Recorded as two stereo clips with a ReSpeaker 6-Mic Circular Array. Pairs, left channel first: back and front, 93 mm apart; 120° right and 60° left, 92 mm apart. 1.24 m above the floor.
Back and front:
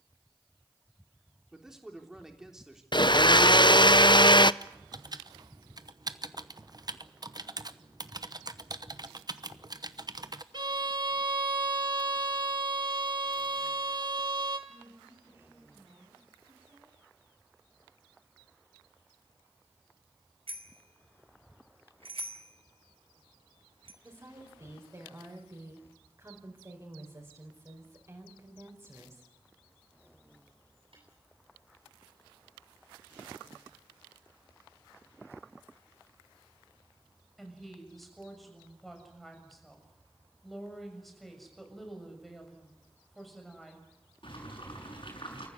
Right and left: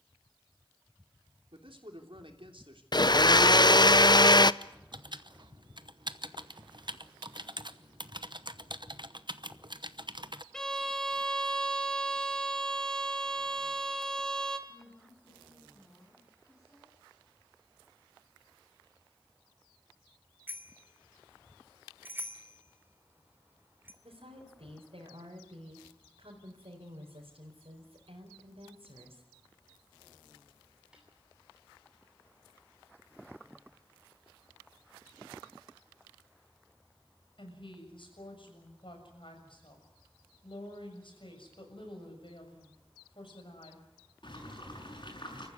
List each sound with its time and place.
1.5 s a man speaking: 85° left, 3.5 m
2.9 s a blender: 155° right, 0.5 m
4.6 s typing on a keyboard: 35° left, 0.9 m
10.5 s a violin: 35° right, 2.5 m
14.7 s a woman speaking: 50° right, 9 m
20.5 s a bicycle bell: 5° right, 3 m
24.0 s a woman speaking: 55° left, 4.5 m
30.9 s a snare drum: 20° right, 8.5 m
37.4 s a woman speaking: 90° right, 7 m
44.2 s boiling: 150° right, 6.5 m